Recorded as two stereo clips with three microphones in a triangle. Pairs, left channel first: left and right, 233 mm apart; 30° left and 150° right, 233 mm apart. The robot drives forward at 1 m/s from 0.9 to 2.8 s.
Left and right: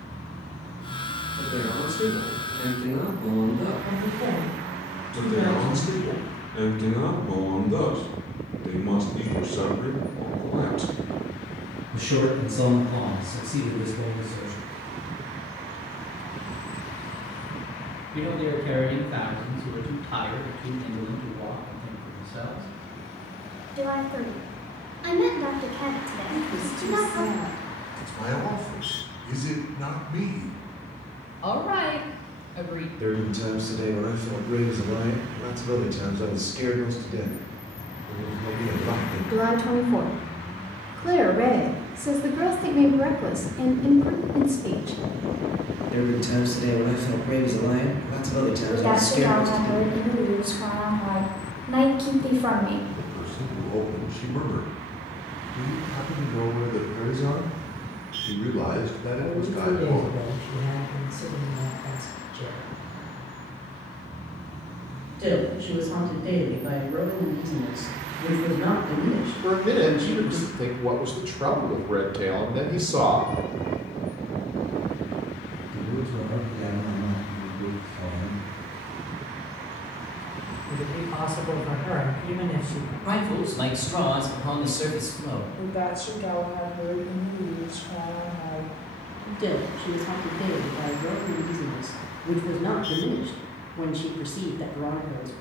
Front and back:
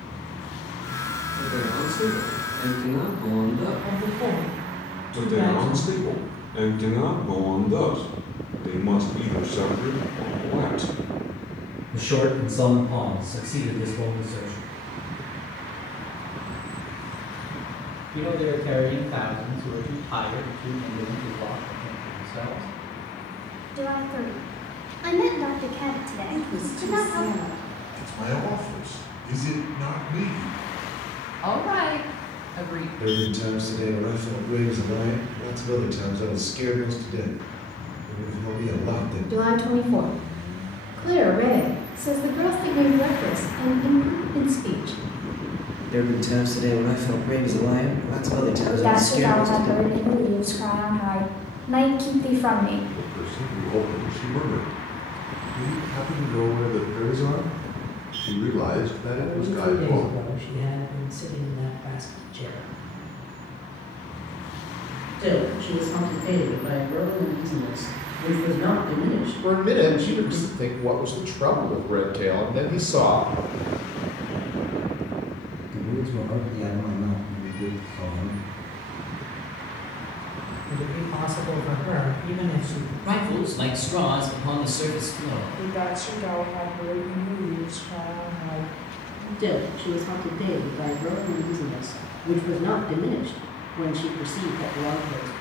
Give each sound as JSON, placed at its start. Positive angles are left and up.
{"t": 1.4, "sound": "a man speaking", "azimuth_deg": 35, "distance_m": 1.8}
{"t": 3.8, "sound": "a woman speaking", "azimuth_deg": -90, "distance_m": 1.6}
{"t": 5.1, "sound": "a man speaking", "azimuth_deg": 75, "distance_m": 1.3}
{"t": 11.9, "sound": "a man speaking", "azimuth_deg": -80, "distance_m": 1.6}
{"t": 18.1, "sound": "a man speaking", "azimuth_deg": -95, "distance_m": 2.0}
{"t": 23.8, "sound": "a woman speaking", "azimuth_deg": -85, "distance_m": 0.9}
{"t": 26.3, "sound": "a woman speaking", "azimuth_deg": -140, "distance_m": 0.7}
{"t": 28.0, "sound": "a man speaking", "azimuth_deg": 145, "distance_m": 1.4}
{"t": 31.4, "sound": "a woman speaking", "azimuth_deg": 90, "distance_m": 0.8}
{"t": 33.0, "sound": "a man speaking", "azimuth_deg": -115, "distance_m": 1.3}
{"t": 39.3, "sound": "a woman speaking", "azimuth_deg": -150, "distance_m": 0.9}
{"t": 45.9, "sound": "a man speaking", "azimuth_deg": 100, "distance_m": 1.1}
{"t": 48.7, "sound": "a woman speaking", "azimuth_deg": -85, "distance_m": 0.9}
{"t": 52.9, "sound": "a man speaking", "azimuth_deg": 85, "distance_m": 0.9}
{"t": 59.2, "sound": "a man speaking", "azimuth_deg": -105, "distance_m": 2.0}
{"t": 65.2, "sound": "a woman speaking", "azimuth_deg": -130, "distance_m": 2.0}
{"t": 69.4, "sound": "a man speaking", "azimuth_deg": -145, "distance_m": 0.9}
{"t": 75.7, "sound": "a man speaking", "azimuth_deg": -85, "distance_m": 1.3}
{"t": 80.7, "sound": "a man speaking", "azimuth_deg": 170, "distance_m": 1.3}
{"t": 83.0, "sound": "a man speaking", "azimuth_deg": 165, "distance_m": 1.3}
{"t": 85.6, "sound": "a woman speaking", "azimuth_deg": 120, "distance_m": 1.6}
{"t": 89.4, "sound": "a woman speaking", "azimuth_deg": 80, "distance_m": 0.9}